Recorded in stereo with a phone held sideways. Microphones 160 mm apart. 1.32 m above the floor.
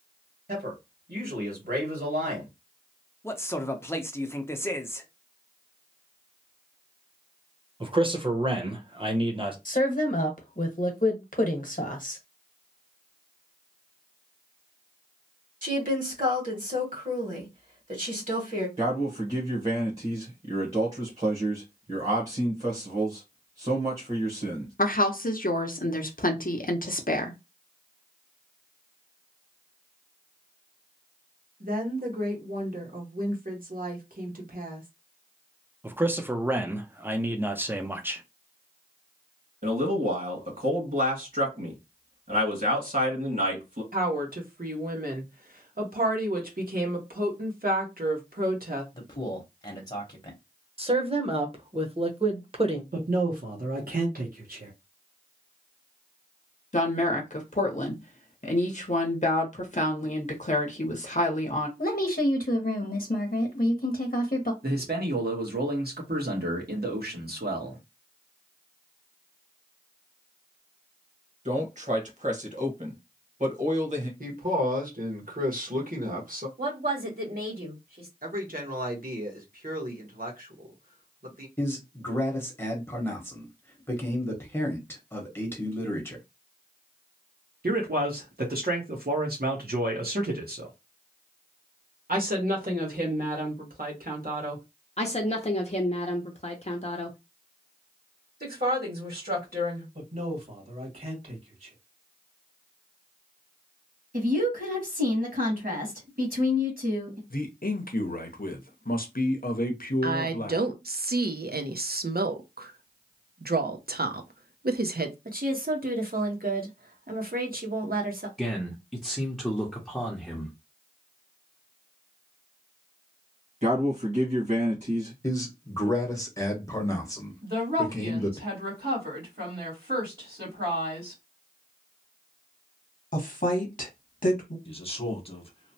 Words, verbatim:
Pepper, usually as brave as a lion. What sort of a place do you think this is? Of Christopher Wren, I need not... Serve them up with liquid pudding sauce. She had been scalded so cruelly that she still feared... God will forgive your vanities, your adulterous pleasures, your obscene festivals, so much for your sins. Our house is yours, and there's plenty and to spare. Then the great wonder of Winfried's life came to pass. Of Christopher Wren, I need not say much. In a little while, a cold blast struck me, and I was outside in the night. Power to free women, a party which became a potent factor of protest. The pool and its occupant. Serve them up with liquid pudding. But no, Father, I can't take your chair. John Merrick of Portland, and each one bowed profoundly and declared he was highly honored. Let me show you to a room, Miss Margaret, where you can take off your belt. The Hispaniola was rolling scuppers under in the ocean swell. Don't try to press it open, but oil the... He paused, and Chris, looking up... So what was it that made you? She's... Every general idea is purely intellectual, but the... His gravis ad Parnassum became the parent of etude literature. Here it was that the strength of Florence Mountjoy asserted itself. I said nothing of him, madam, replied Count Otto. I said nothing of him, madam, replied Count Otto. Six farthings were struck during... But no, Father, I can't take your chair. If you could have seen the contrast between you two... The ink you write with must be of a pure I black. Don't see any smoke, drawled Tom, with his head... But she is so dutiful and good. I'm afraid she won't let herself... Again, it seemed to look upon him. God will forgive your vanities. His gratis ad Parnassum. The ruffians the... had recovered from their first surprise. A fight that is a sort of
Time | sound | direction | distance
0.5 | a man speaking | 85° right | 1.8 m
3.2 | a man speaking | 15° left (ahead or behind) | 0.6 m
7.8 | a man speaking | 35° right (ahead or behind) | 0.8 m
9.7 | a woman speaking | 60° left (ahead or behind) | 0.9 m
15.6 | a woman speaking | 60° right (ahead or behind) | 1.7 m
18.8 | a man speaking | 45° right (ahead or behind) | 1.0 m
24.8 | a woman speaking | 60° left (ahead or behind) | 0.6 m
31.6 | a woman speaking | 65° right (ahead or behind) | 1.1 m
35.8 | a man speaking | 15° right (ahead or behind) | 0.5 m
39.6 | a man speaking | 60° right (ahead or behind) | 1.8 m
43.9 | a woman speaking | 65° right (ahead or behind) | 1.1 m
48.9 | a man speaking | 35° left (ahead or behind) | 0.8 m
50.8 | a woman speaking | 40° right (ahead or behind) | 0.8 m
52.9 | a man speaking | 65° right (ahead or behind) | 0.7 m
56.7 | a woman speaking | 50° left (ahead or behind) | 0.7 m
61.8 | a woman speaking | 60° left (ahead or behind) | 0.8 m
64.6 | a man speaking | 80° right | 1.2 m
71.5 | a man speaking | 50° right (ahead or behind) | 1.2 m
74.2 | a man speaking | 60° right (ahead or behind) | 1.2 m
76.6 | a woman speaking | 80° right | 1.6 m
78.2 | a man speaking | 65° right (ahead or behind) | 1.1 m
81.6 | a man speaking | 15° left (ahead or behind) | 0.9 m
87.6 | a man speaking | 75° right (ahead or behind) | 0.8 m
92.1 | a woman speaking | 65° right (ahead or behind) | 1.4 m
95.0 | a woman speaking | 45° left (ahead or behind) | 0.6 m
98.4 | a woman speaking | 75° right (ahead or behind) | 1.7 m
100.0 | a man speaking | 65° right (ahead or behind) | 1.8 m
104.1 | a woman speaking | 65° right (ahead or behind) | 1.5 m
107.3 | a man speaking | 65° left (ahead or behind) | 0.7 m
110.0 | a woman speaking | 75° right (ahead or behind) | 0.6 m
115.2 | a woman speaking | 65° right (ahead or behind) | 0.9 m
118.4 | a man speaking | centre (ahead or behind) | 0.7 m
123.6 | a man speaking | 60° right (ahead or behind) | 1.3 m
125.2 | a man speaking | 20° left (ahead or behind) | 1.0 m
127.4 | a woman speaking | 85° right | 1.7 m
133.1 | a woman speaking | 55° left (ahead or behind) | 0.9 m
134.7 | a man speaking | 40° left (ahead or behind) | 0.9 m